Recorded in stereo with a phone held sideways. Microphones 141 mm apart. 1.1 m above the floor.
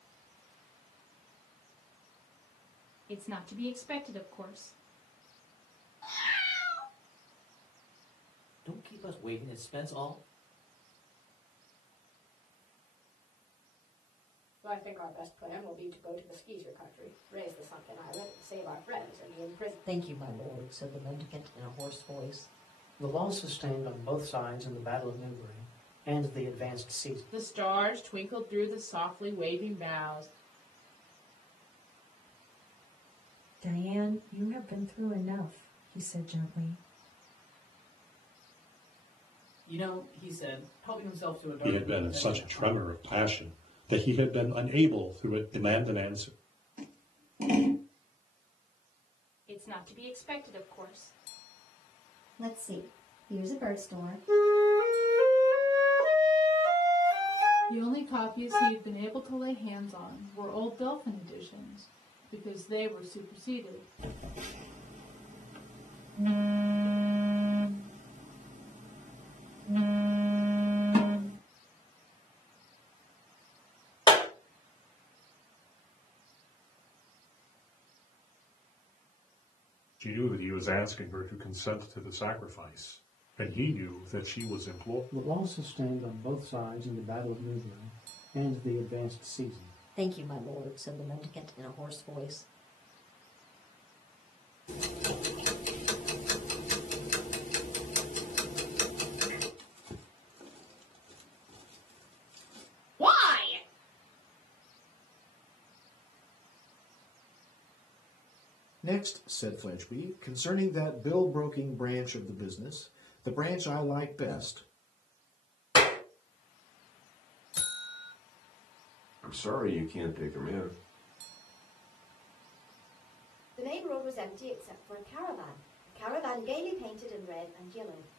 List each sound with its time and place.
3.1 s a woman speaking: 15° right (ahead or behind), 1.2 m
6.0 s a cat meowing: 15° left (ahead or behind), 2.5 m
8.7 s a man speaking: 45° left (ahead or behind), 1.5 m
14.6 s a woman speaking: 40° right (ahead or behind), 2 m
19.9 s a woman speaking: 25° right (ahead or behind), 1.0 m
23.0 s a man speaking: centre (ahead or behind), 2.5 m
27.3 s a woman speaking: 55° right (ahead or behind), 1.1 m
33.6 s a woman speaking: 75° right (ahead or behind), 0.9 m
39.7 s a man speaking: 60° left (ahead or behind), 1.7 m
41.6 s a man speaking: 45° right (ahead or behind), 0.6 m
46.8 s scissors: 70° right (ahead or behind), 0.8 m
49.5 s a woman speaking: 10° left (ahead or behind), 2.5 m
52.4 s a woman speaking: 15° right (ahead or behind), 1.2 m
54.3 s a flute: 25° right (ahead or behind), 0.6 m
57.7 s a woman speaking: 30° left (ahead or behind), 1.3 m
64.0 s a phone buzzing: 60° right (ahead or behind), 0.6 m
71.0 s a snare drum: 45° right (ahead or behind), 1.2 m
74.1 s a clap: 30° left (ahead or behind), 1.9 m
80.0 s a man speaking: 20° left (ahead or behind), 0.8 m
85.1 s a man speaking: 65° right (ahead or behind), 1.3 m
90.0 s a woman speaking: centre (ahead or behind), 0.8 m
94.7 s ticking: 65° left (ahead or behind), 1.1 m
99.6 s a drawer: 45° right (ahead or behind), 0.8 m
103.0 s a shout: 15° right (ahead or behind), 1.1 m
108.8 s a man speaking: 25° left (ahead or behind), 0.8 m
115.8 s a clap: 30° left (ahead or behind), 1.9 m
117.6 s a buzzer: 40° right (ahead or behind), 0.8 m
119.2 s a man speaking: 5° left (ahead or behind), 1.5 m
123.6 s a woman speaking: 5° left (ahead or behind), 2.5 m